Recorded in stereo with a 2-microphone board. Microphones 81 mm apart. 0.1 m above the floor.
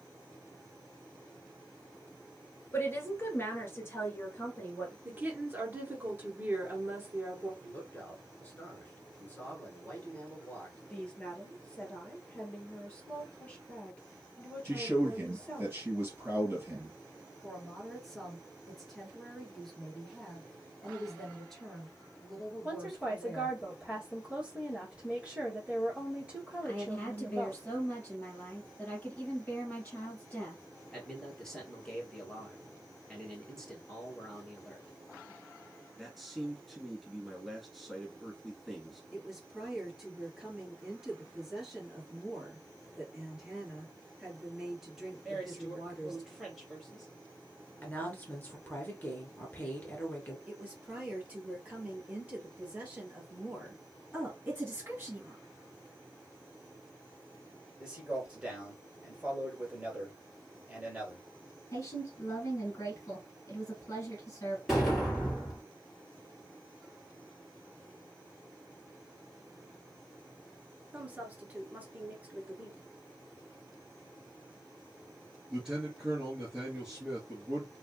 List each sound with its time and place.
2.7 s a woman speaking: 30° left (ahead or behind), 1.4 m
5.0 s a woman speaking: 25° right (ahead or behind), 1.3 m
7.6 s a man speaking: 20° left (ahead or behind), 1.5 m
10.9 s a woman speaking: 15° left (ahead or behind), 1.8 m
14.7 s a man speaking: 30° right (ahead or behind), 2 m
17.4 s a woman speaking: centre (ahead or behind), 1.9 m
22.6 s a woman speaking: 15° right (ahead or behind), 1.8 m
26.6 s a woman speaking: 15° left (ahead or behind), 2 m
30.9 s a man speaking: 5° left (ahead or behind), 1.9 m
36.0 s a man speaking: centre (ahead or behind), 1.5 m
39.1 s a woman speaking: 5° right (ahead or behind), 2.0 m
45.2 s a woman speaking: centre (ahead or behind), 2 m
47.8 s a woman speaking: 20° left (ahead or behind), 1.3 m
50.5 s a woman speaking: 20° right (ahead or behind), 2.0 m
54.1 s a woman speaking: 30° right (ahead or behind), 2 m
57.8 s a man speaking: 15° right (ahead or behind), 2.5 m
61.7 s a woman speaking: 35° left (ahead or behind), 1.8 m
64.7 s an explosion: 5° right (ahead or behind), 2.5 m
70.9 s a woman speaking: 20° right (ahead or behind), 1.2 m
75.5 s a man speaking: 10° right (ahead or behind), 1.5 m